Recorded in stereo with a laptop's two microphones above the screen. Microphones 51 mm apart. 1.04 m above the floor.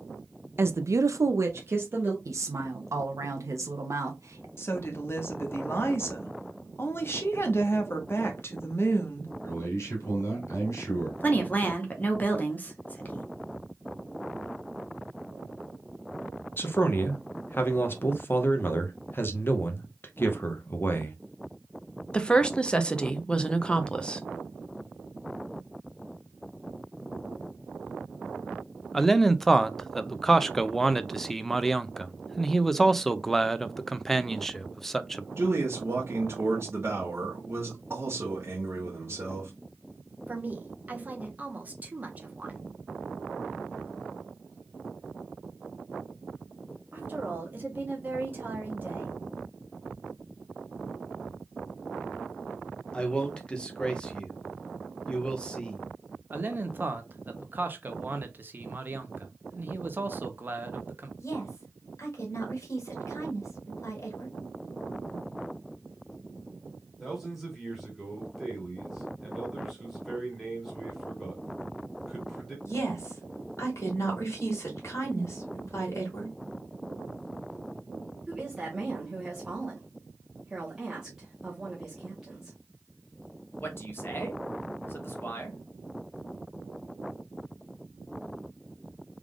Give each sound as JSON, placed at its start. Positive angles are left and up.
{"t": 0.6, "sound": "a woman speaking", "side_deg": -50, "distance_m": 0.6}
{"t": 2.2, "sound": "a woman speaking", "side_deg": -80, "distance_m": 0.9}
{"t": 4.6, "sound": "a woman speaking", "side_deg": 50, "distance_m": 1.2}
{"t": 9.4, "sound": "a man speaking", "side_deg": 65, "distance_m": 2.0}
{"t": 11.2, "sound": "a woman speaking", "side_deg": 35, "distance_m": 0.9}
{"t": 16.6, "sound": "a man speaking", "side_deg": 45, "distance_m": 0.6}
{"t": 22.1, "sound": "a woman speaking", "side_deg": 15, "distance_m": 0.6}
{"t": 28.9, "sound": "a man speaking", "side_deg": 5, "distance_m": 0.5}
{"t": 35.4, "sound": "a man speaking", "side_deg": -50, "distance_m": 1.1}
{"t": 40.3, "sound": "a woman speaking", "side_deg": -35, "distance_m": 0.9}
{"t": 46.9, "sound": "a woman speaking", "side_deg": -35, "distance_m": 1.2}
{"t": 52.9, "sound": "a man speaking", "side_deg": 20, "distance_m": 0.7}
{"t": 56.3, "sound": "a man speaking", "side_deg": -40, "distance_m": 0.8}
{"t": 61.2, "sound": "a woman speaking", "side_deg": 75, "distance_m": 1.6}
{"t": 67.0, "sound": "a man speaking", "side_deg": 0, "distance_m": 1.9}
{"t": 72.7, "sound": "a woman speaking", "side_deg": 70, "distance_m": 1.9}
{"t": 78.3, "sound": "a woman speaking", "side_deg": -5, "distance_m": 1.1}
{"t": 83.6, "sound": "a man speaking", "side_deg": 50, "distance_m": 1.0}